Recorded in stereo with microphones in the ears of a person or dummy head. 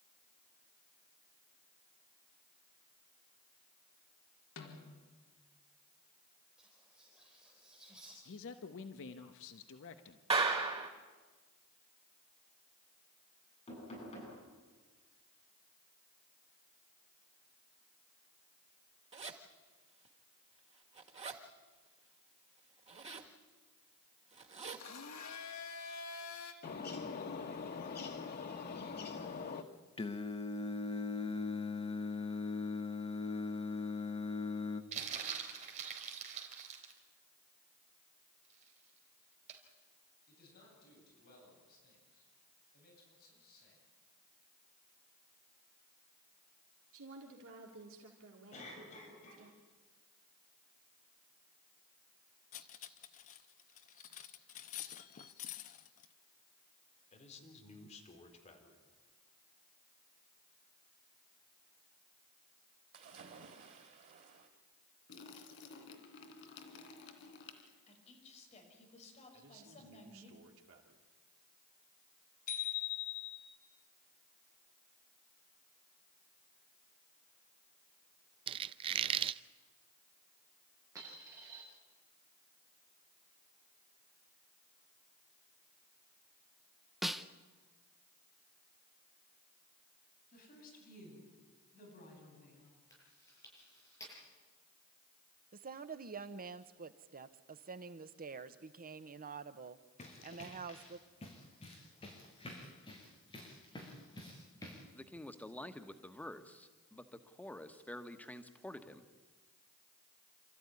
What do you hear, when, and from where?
4.6 s a snare drum: 65° left (ahead or behind), 4 m
6.6 s whispering: 10° right (ahead or behind), 4 m
8.2 s a man speaking: 65° left (ahead or behind), 1.1 m
10.3 s a clap: 25° right (ahead or behind), 1.7 m
13.7 s knocking: 30° left (ahead or behind), 9 m
19.1 s a zipper: 30° right (ahead or behind), 1.4 m
24.8 s a blender: 80° left, 2.0 m
26.6 s a bird: 45° left (ahead or behind), 1.4 m
30.0 s singing: 25° left (ahead or behind), 0.9 m
34.9 s crumpling: 40° right (ahead or behind), 4 m
40.3 s a man speaking: 45° left (ahead or behind), 9 m
46.9 s a woman speaking: 75° right (ahead or behind), 2.5 m
48.5 s a cough: 35° left (ahead or behind), 6.5 m
52.5 s cutlery clinking: 40° left (ahead or behind), 0.6 m
57.1 s a man speaking: 30° left (ahead or behind), 4.5 m
62.9 s a splash: 45° right (ahead or behind), 2.5 m
65.1 s a splash: 55° left (ahead or behind), 3 m
67.9 s a woman speaking: 30° left (ahead or behind), 6 m
69.3 s a man speaking: 75° right (ahead or behind), 2.5 m
72.5 s a bicycle bell: 40° left (ahead or behind), 7.5 m
78.5 s a squeak: 30° right (ahead or behind), 0.6 m
81.0 s a dropped coin: 20° right (ahead or behind), 9 m
87.0 s a snare drum: 5° right (ahead or behind), 0.8 m
90.3 s a woman speaking: 40° left (ahead or behind), 9 m
92.9 s chewing: 10° left (ahead or behind), 9.5 m
95.5 s a woman speaking: 40° right (ahead or behind), 0.9 m
100.0 s running footsteps: 30° left (ahead or behind), 5 m; by 104.7 s 15° left (ahead or behind), 7 m
104.9 s a man speaking: 5° left (ahead or behind), 1.2 m